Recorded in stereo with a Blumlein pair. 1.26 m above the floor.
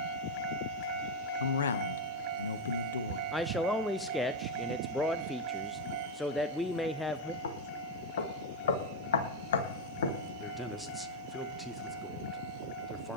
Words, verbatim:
Come round and open the door. I shall only sketch in its broad features so that we may have... Their dentists filled teeth with gold. Their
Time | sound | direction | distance
1.4 | a man speaking | 65° left | 0.9 m
3.3 | a man speaking | 10° left | 0.6 m
7.4 | knocking | 60° left | 1.4 m
10.4 | a man speaking | 5° left | 1.4 m